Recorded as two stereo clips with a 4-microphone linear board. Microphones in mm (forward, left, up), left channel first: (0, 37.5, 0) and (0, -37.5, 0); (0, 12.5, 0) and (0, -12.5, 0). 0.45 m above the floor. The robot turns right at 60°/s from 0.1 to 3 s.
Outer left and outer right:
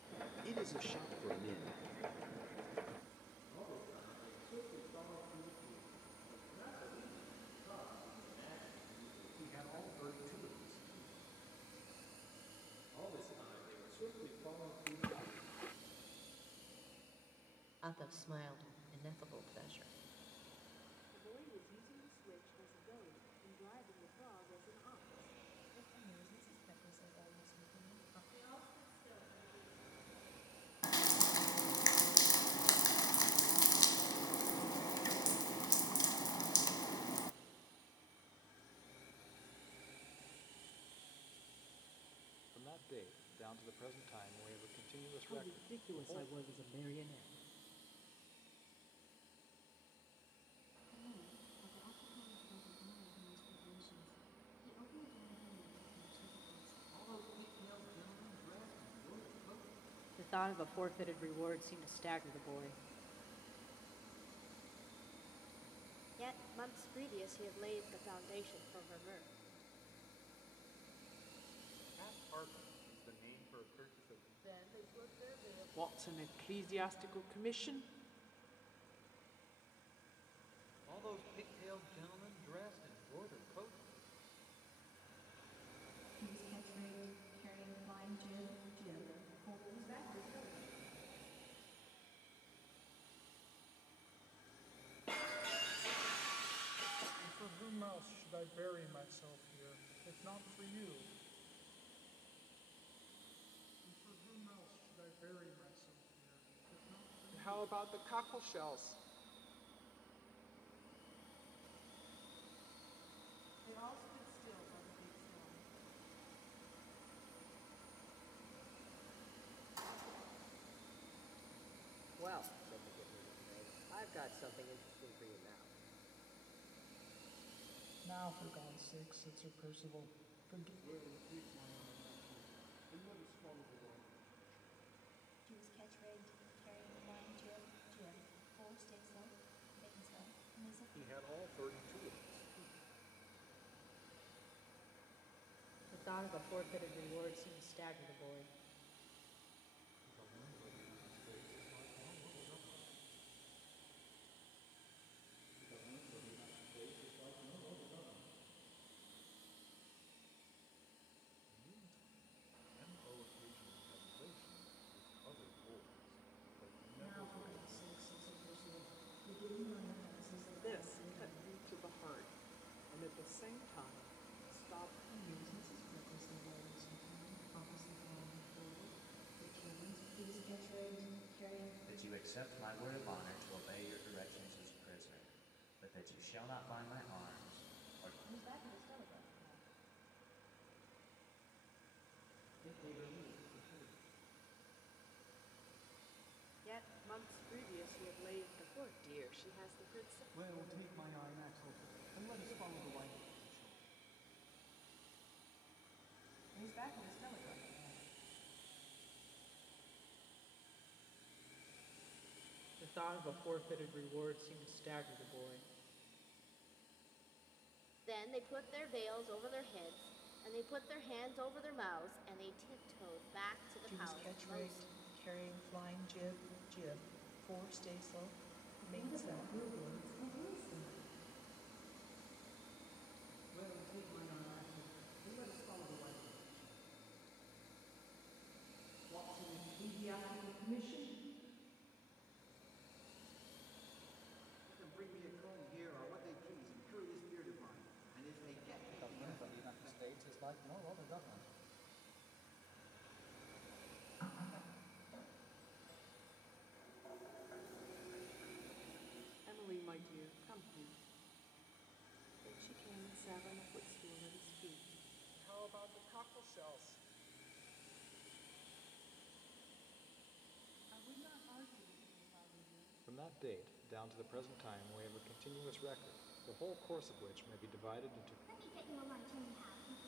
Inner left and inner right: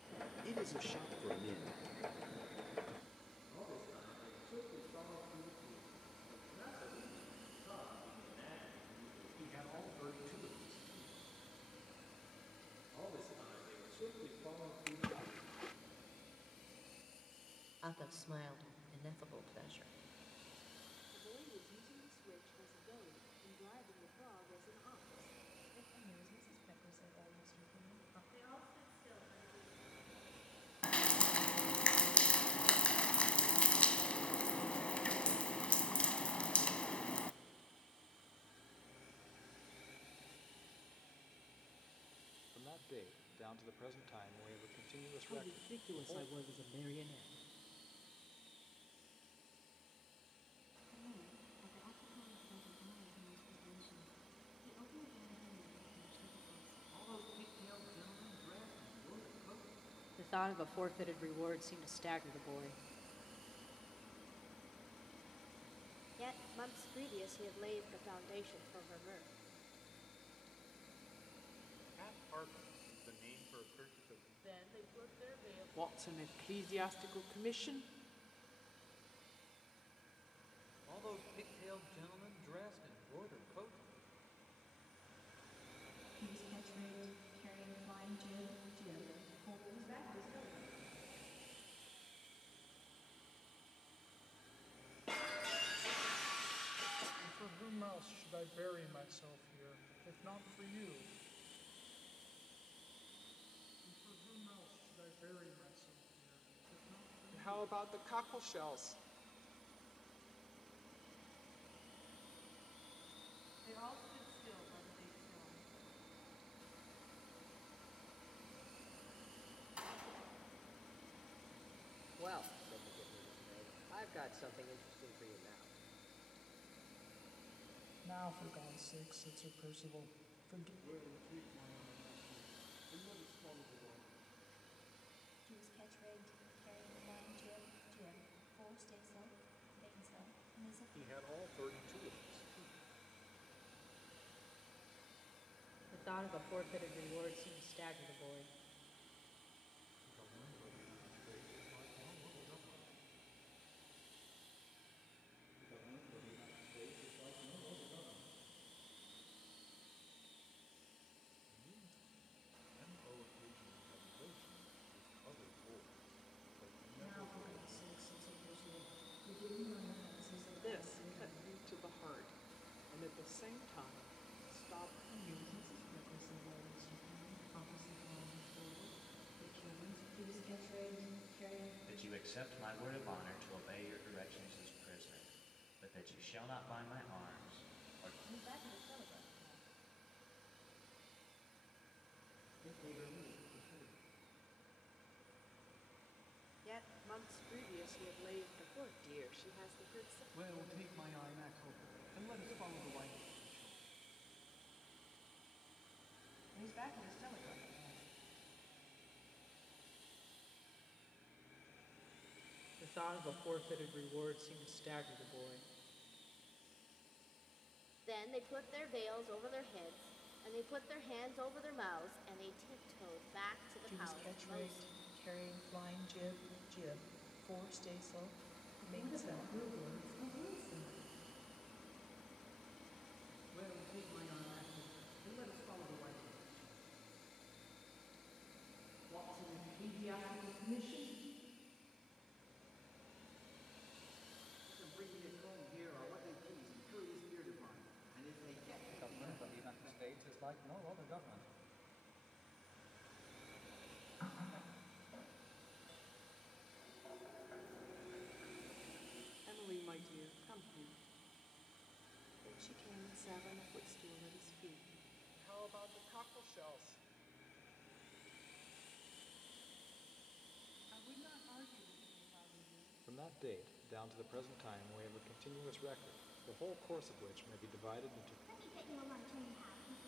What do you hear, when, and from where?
0.5 s a man speaking: 5° left (ahead or behind), 0.8 m; by 1.8 s 20° left (ahead or behind), 0.8 m
3.5 s a man speaking: 75° left (ahead or behind), 5 m
9.4 s a man speaking: 40° left (ahead or behind), 4.5 m
12.9 s a man speaking: 35° left (ahead or behind), 7.5 m
14.9 s a splash: 25° left (ahead or behind), 0.6 m
17.8 s a woman speaking: 10° right (ahead or behind), 1.8 m
21.1 s a woman speaking: 25° left (ahead or behind), 1.4 m
25.9 s a woman speaking: 35° left (ahead or behind), 2.5 m
28.3 s a woman speaking: 60° left (ahead or behind), 6 m
30.8 s dripping: 60° left (ahead or behind), 0.5 m
42.5 s a man speaking: 20° left (ahead or behind), 0.7 m
45.3 s a man speaking: 30° left (ahead or behind), 0.8 m
50.9 s a woman speaking: 75° left (ahead or behind), 3 m
56.9 s a man speaking: 70° left (ahead or behind), 4.5 m
60.2 s a woman speaking: 20° left (ahead or behind), 0.7 m
66.2 s a woman speaking: 5° right (ahead or behind), 0.8 m
72.0 s a man speaking: 50° left (ahead or behind), 1.4 m
74.4 s a woman speaking: 50° right (ahead or behind), 2 m
75.8 s a woman speaking: 5° left (ahead or behind), 0.9 m
80.9 s a man speaking: 15° right (ahead or behind), 1.9 m
86.2 s a woman speaking: 20° right (ahead or behind), 3.5 m
89.7 s a woman speaking: 30° left (ahead or behind), 7 m
95.1 s breaking glass: 20° left (ahead or behind), 6 m
97.2 s a man speaking: 35° right (ahead or behind), 1.5 m
103.8 s a man speaking: 15° left (ahead or behind), 5 m
107.3 s a woman speaking: 20° right (ahead or behind), 0.9 m
113.7 s a woman speaking: 60° left (ahead or behind), 3.5 m
119.8 s a gunshot: 50° right (ahead or behind), 3.5 m
122.2 s a man speaking: 30° right (ahead or behind), 1.1 m
128.0 s a woman speaking: 15° right (ahead or behind), 2 m
130.8 s a man speaking: 25° left (ahead or behind), 6 m
135.5 s a woman speaking: 10° left (ahead or behind), 2.5 m
140.9 s a man speaking: 25° right (ahead or behind), 1.1 m
145.9 s a woman speaking: 50° left (ahead or behind), 1.3 m
150.1 s a man speaking: 65° right (ahead or behind), 4.5 m
155.6 s a man speaking: 45° left (ahead or behind), 6 m
161.5 s a man speaking: 10° left (ahead or behind), 1.3 m
167.0 s a woman speaking: 15° left (ahead or behind), 7.5 m
170.6 s a woman speaking: 30° left (ahead or behind), 1.4 m
175.1 s a woman speaking: 75° left (ahead or behind), 5 m
180.1 s a woman speaking: 55° left (ahead or behind), 9 m
181.9 s a man speaking: 45° left (ahead or behind), 3 m
188.2 s a woman speaking: 60° right (ahead or behind), 2.5 m
192.6 s a man speaking: 45° left (ahead or behind), 5.5 m
196.7 s a woman speaking: 20° left (ahead or behind), 1.0 m
198.8 s a woman speaking: 5° right (ahead or behind), 1.2 m
200.3 s a man speaking: 60° right (ahead or behind), 3.5 m
206.6 s a woman speaking: 35° left (ahead or behind), 3 m
212.8 s a woman speaking: 20° right (ahead or behind), 1.4 m
218.1 s a woman speaking: 5° left (ahead or behind), 0.9 m
223.9 s a woman speaking: 10° left (ahead or behind), 1.8 m
228.8 s a woman speaking: 80° left, 5.5 m
233.5 s a man speaking: 80° left, 5 m
239.1 s a woman speaking: 35° left (ahead or behind), 6 m
244.7 s a man speaking: centre (ahead or behind), 4.5 m
248.9 s a man speaking: 70° right (ahead or behind), 2 m
254.2 s a running tap: 45° left (ahead or behind), 1.8 m
259.5 s a woman speaking: 25° right (ahead or behind), 1.5 m
265.3 s a woman speaking: 45° right (ahead or behind), 1.3 m
270.9 s a woman speaking: 50° right (ahead or behind), 2.5 m
273.1 s a man speaking: 5° right (ahead or behind), 0.9 m
278.5 s a woman speaking: centre (ahead or behind), 4.5 m